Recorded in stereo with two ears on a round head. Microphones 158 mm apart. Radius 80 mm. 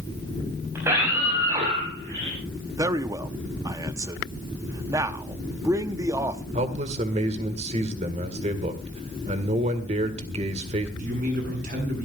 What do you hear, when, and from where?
0.8 s a scream: 15° right (ahead or behind), 5 m; by 2.4 s 25° right (ahead or behind), 6.5 m
2.8 s a man speaking: 20° right (ahead or behind), 0.9 m
6.5 s a man speaking: 35° right (ahead or behind), 1.7 m
11.0 s a man speaking: 50° right (ahead or behind), 8 m